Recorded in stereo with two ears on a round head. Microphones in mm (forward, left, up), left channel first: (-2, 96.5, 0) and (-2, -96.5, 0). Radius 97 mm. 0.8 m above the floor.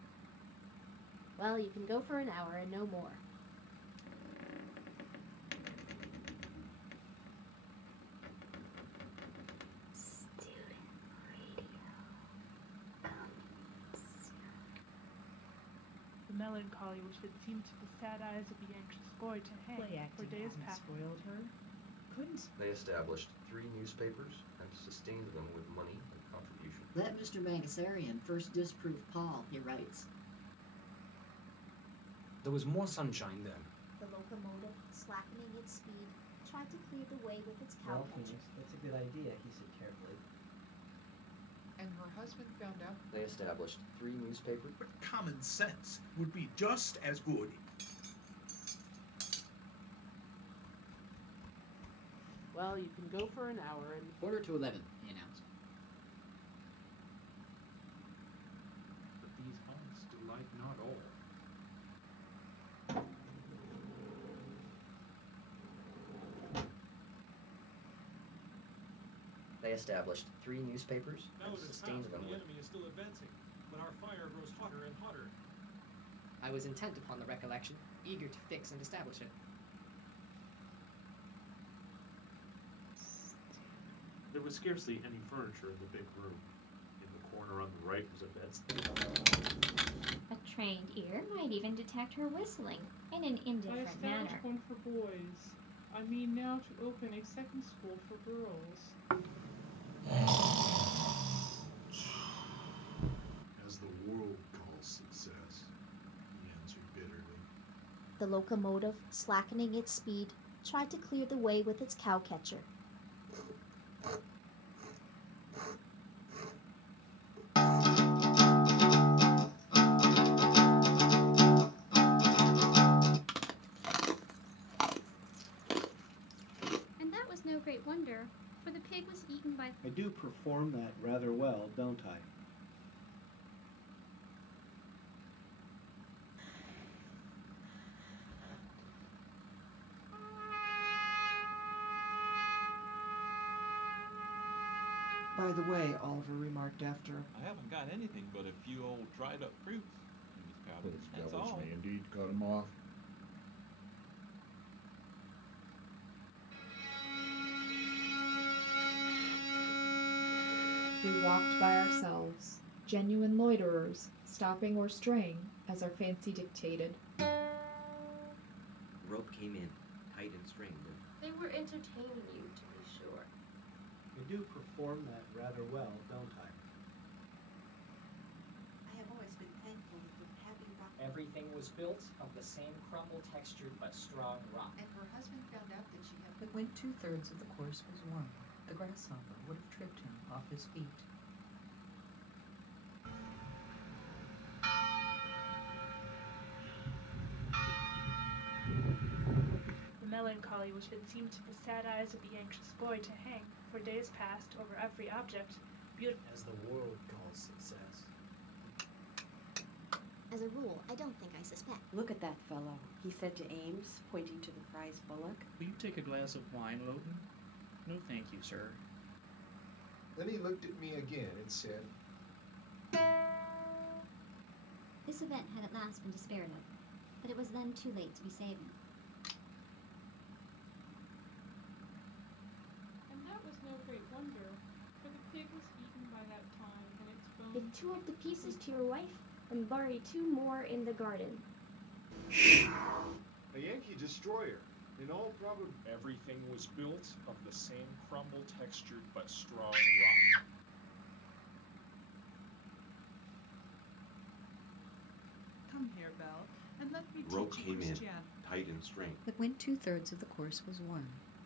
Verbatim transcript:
Well, you can go for an hour and no more. Student radio coming soon. The melancholy which had seemed to the sad eyes of the anxious boy to hang for days past spoiled her. Couldn't they established three newspapers and sustained them with money and contribution. Let Mister Bangosarian first disprove Paul, he writes. There was more sunshine then. The locomotive, slackening its speed, tried to clear the way with its cowcatcher. Well, Phoenix, that's a good idea, he said carefully. And her husband found out. They established three newspapers. But common sense would be just as good. Well, you can go for an hour and... Quarter to eleven, he announced. But these haunts delight not all. They established three newspapers and sustained them with... The enemy is still advancing, but our fire grows hotter and hotter. I was intent upon the recollection, eager to fix and establish it. There was scarcely any furniture in the big room. In the corner on the right was a bedstead. A trained ear might even detect her whistling in an indifferent I established manner. One for boys. I mean now to open a second school for girls. As the world calls success, he answered bitterly. The locomotive, slackening its speed, tried to clear the way with its cowcatcher. No great wonder, for the pig was eaten by... I do perform that rather well, don't I? By the way, Oliver remarked after... I haven't got anything but a few old dried up fruits in his cabin. Those That's devils all. May indeed cut him off. We walked by ourselves, genuine loiterers, stopping or straying, as our fancy dictated. The rope came in, tight and stringed, and... They were entertaining you, to be sure. I do perform that rather well, don't I? I have always been thankful that the happy rock... Everything was built of the same crumble-textured but strong rock. And her husband found out that she had... But when two-thirds of the course was won, the grasshopper would have tripped him off his feet. The melancholy which had seemed to the sad eyes of the anxious boy to hang for days past over every object, beautiful as the world calls success. As a rule, I don't think I suspect. Look at that fellow, he said to Ames, pointing to the prize bullock. Will you take a glass of wine, Lowton? No, thank you, sir. Then he looked at me again and said... This event had at last been despaired of, but it was then too late to be saving. And that was no great wonder, for the pig was eaten by that time, and its bones... Give two of the pieces to your wife, and bury two more in the garden. A Yankee destroyer, in all probability... Everything was built of the same crumble-textured but strong rock. Come here, Belle, and let me teach you Christian. The rope came in, tight and stringed. But when two-thirds of the course was won,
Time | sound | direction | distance
1.4 | a woman speaking | 10° right (ahead or behind) | 0.8 m
4.0 | a squeak | 50° left (ahead or behind) | 0.8 m
9.9 | whispering | 70° right (ahead or behind) | 2.5 m
16.3 | a woman speaking | 5° right (ahead or behind) | 0.6 m
19.8 | a woman speaking | 35° left (ahead or behind) | 0.6 m
22.6 | a man speaking | 70° right (ahead or behind) | 2.5 m
26.9 | a woman speaking | 55° left (ahead or behind) | 0.8 m
32.4 | a man speaking | centre (ahead or behind) | 1.2 m
34.0 | a woman speaking | 15° left (ahead or behind) | 1.1 m
37.8 | a man speaking | 40° right (ahead or behind) | 1.5 m
41.8 | a woman speaking | centre (ahead or behind) | 1.4 m
43.1 | a man speaking | 20° left (ahead or behind) | 0.9 m
44.8 | a man speaking | 45° left (ahead or behind) | 0.9 m
47.7 | cutlery clinking | 45° right (ahead or behind) | 1.1 m
50.6 | a whoosh | 30° left (ahead or behind) | 0.5 m
52.5 | a woman speaking | 10° left (ahead or behind) | 0.6 m
54.2 | a man speaking | 5° left (ahead or behind) | 1.2 m
59.2 | a man speaking | 70° right (ahead or behind) | 1.8 m
62.9 | a sliding door | 30° right (ahead or behind) | 1.0 m
69.6 | a man speaking | 35° right (ahead or behind) | 1.1 m
71.4 | a man speaking | 60° right (ahead or behind) | 1.3 m
76.4 | a man speaking | 35° right (ahead or behind) | 1.1 m
83.0 | whispering | 25° right (ahead or behind) | 0.6 m
84.3 | a man speaking | 60° left (ahead or behind) | 0.9 m
88.7 | typing on a keyboard | centre (ahead or behind) | 0.5 m
90.3 | a woman speaking | 25° right (ahead or behind) | 1.1 m
93.7 | a woman speaking | 35° left (ahead or behind) | 1.2 m
99.1 | snoring | 60° right (ahead or behind) | 0.6 m
103.6 | a man speaking | 60° right (ahead or behind) | 2 m
108.2 | a woman speaking | 20° left (ahead or behind) | 0.5 m
113.3 | sawing | 25° right (ahead or behind) | 0.5 m
117.5 | a guitar | 20° left (ahead or behind) | 0.5 m
123.3 | chewing | centre (ahead or behind) | 0.5 m
127.0 | a woman speaking | 45° left (ahead or behind) | 0.6 m
129.8 | a man speaking | 30° left (ahead or behind) | 0.8 m
136.4 | whispering | 10° right (ahead or behind) | 1.0 m
140.1 | a trumpet | 85° right | 2 m
145.3 | a woman speaking | 25° right (ahead or behind) | 0.8 m
147.3 | a man speaking | 30° right (ahead or behind) | 0.8 m
150.8 | a man speaking | 45° right (ahead or behind) | 0.6 m
156.5 | a violin | 60° right (ahead or behind) | 2.5 m
161.0 | a woman speaking | 35° right (ahead or behind) | 0.8 m
167.2 | a guitar | 40° right (ahead or behind) | 1.3 m
169.0 | a man speaking | 40° left (ahead or behind) | 1.2 m
171.2 | a woman speaking | 55° right (ahead or behind) | 2 m
174.2 | a man speaking | 55° right (ahead or behind) | 1.6 m
178.9 | a woman speaking | 35° right (ahead or behind) | 1.8 m
181.0 | a man speaking | 50° right (ahead or behind) | 1.9 m
184.8 | a woman speaking | 50° right (ahead or behind) | 2 m
186.4 | a woman speaking | centre (ahead or behind) | 1.2 m
193.1 | a bell | 85° right | 2.5 m
200.0 | a woman speaking | 45° right (ahead or behind) | 1.3 m
206.2 | a man speaking | 75° right (ahead or behind) | 2.5 m
208.8 | a clap | 70° right (ahead or behind) | 2.5 m
210.3 | a woman speaking | 45° right (ahead or behind) | 0.5 m
211.9 | a woman speaking | 5° right (ahead or behind) | 0.9 m
215.6 | a man speaking | 45° right (ahead or behind) | 0.8 m
220.2 | a man speaking | 20° left (ahead or behind) | 1.4 m
222.9 | a guitar | 85° right | 1.8 m
225.1 | a woman speaking | 70° right (ahead or behind) | 1.4 m
229.2 | a camera shutter | 65° left (ahead or behind) | 0.7 m
233.1 | a woman speaking | 25° left (ahead or behind) | 1.0 m
237.5 | a woman speaking | 5° right (ahead or behind) | 0.9 m
242.1 | a hiss | 50° right (ahead or behind) | 1.0 m
243.5 | a woman speaking | 45° right (ahead or behind) | 1.1 m
245.8 | a man speaking | 65° right (ahead or behind) | 1.0 m
249.7 | a scream | 70° right (ahead or behind) | 1.5 m
255.7 | a woman speaking | 60° left (ahead or behind) | 0.7 m
257.2 | a man speaking | 20° left (ahead or behind) | 1.1 m
259.3 | a woman speaking | 35° left (ahead or behind) | 0.5 m